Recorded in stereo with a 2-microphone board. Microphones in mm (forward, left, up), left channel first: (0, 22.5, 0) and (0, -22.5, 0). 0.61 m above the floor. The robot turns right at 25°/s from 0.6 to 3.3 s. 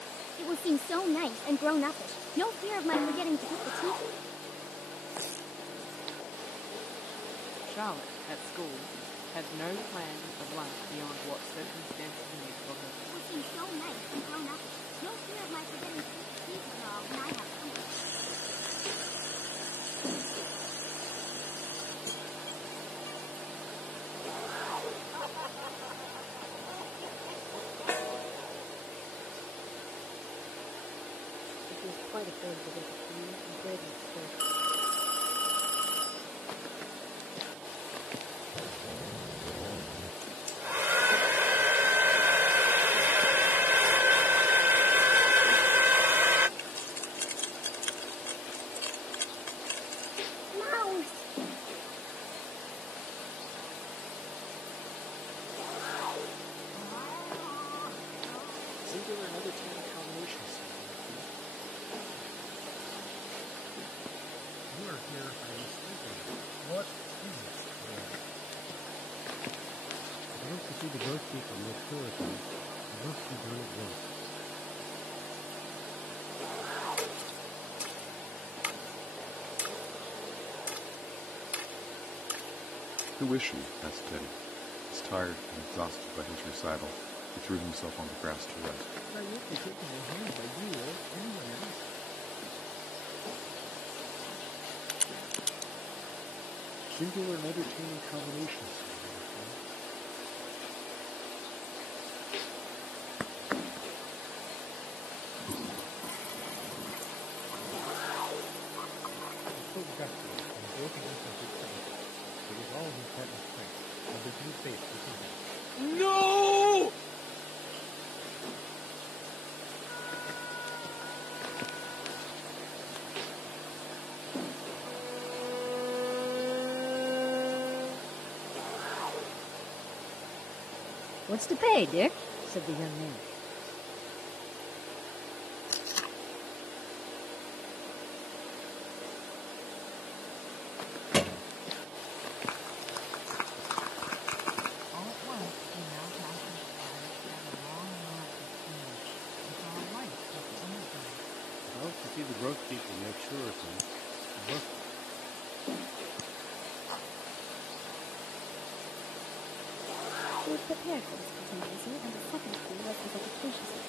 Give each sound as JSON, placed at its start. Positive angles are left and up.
{"t": 0.4, "sound": "a woman speaking", "azimuth_deg": 50}
{"t": 2.9, "sound": "a snare drum", "side_deg": 40}
{"t": 5.1, "sound": "a squeak", "side_deg": -75}
{"t": 7.7, "sound": "a woman speaking", "side_deg": 15}
{"t": 13.0, "sound": "a woman speaking", "side_deg": 30}
{"t": 17.9, "sound": "frying", "side_deg": 55}
{"t": 22.1, "sound": "dishes clattering", "side_deg": 85}
{"t": 25.1, "sound": "laughter", "side_deg": -70}
{"t": 27.9, "sound": "a snare drum", "side_deg": 45}
{"t": 31.7, "sound": "a woman speaking", "side_deg": -65}
{"t": 34.4, "sound": "a phone ringing", "side_deg": 30}
{"t": 38.5, "sound": "a zipper", "side_deg": 40}
{"t": 40.2, "sound": "a hair dryer", "side_deg": -50}
{"t": 46.6, "sound": "keys jangling", "side_deg": 60}
{"t": 50.5, "sound": "a child speaking", "side_deg": -55}
{"t": 56.7, "sound": "crying", "side_deg": 80}
{"t": 58.9, "sound": "a man speaking", "side_deg": -15}
{"t": 64.7, "sound": "a man speaking", "side_deg": 20}
{"t": 66.6, "sound": "a man speaking", "side_deg": 75}
{"t": 70.3, "sound": "a man speaking", "side_deg": 60}
{"t": 77.0, "sound": "a splash", "side_deg": -35}
{"t": 83.2, "sound": "a man speaking", "side_deg": -20}
{"t": 89.1, "sound": "a man speaking", "side_deg": 70}
{"t": 94.9, "sound": "a crack", "side_deg": 15}
{"t": 96.9, "sound": "a man speaking", "side_deg": -35}
{"t": 103.2, "sound": "a crack", "side_deg": -10}
{"t": 105.4, "sound": "a toilet flushing", "side_deg": 50}
{"t": 109.6, "sound": "a man speaking", "side_deg": 85}
{"t": 115.8, "sound": "a shout", "side_deg": 30}
{"t": 119.9, "sound": "a trumpet", "side_deg": 65}
{"t": 124.9, "sound": "a violin", "side_deg": -80}
{"t": 131.3, "sound": "a woman speaking", "side_deg": 20}
{"t": 135.7, "sound": "tape being pulled", "side_deg": 65}
{"t": 141.1, "sound": "a thud", "side_deg": 0}
{"t": 142.5, "sound": "a clap", "side_deg": 75}
{"t": 144.9, "sound": "a woman speaking", "side_deg": -50}
{"t": 151.7, "sound": "a man speaking", "side_deg": -10}
{"t": 153.8, "sound": "a finger snap", "side_deg": -85}
{"t": 156.9, "sound": "a clap", "side_deg": 75}
{"t": 160.4, "sound": "a woman speaking", "side_deg": 40}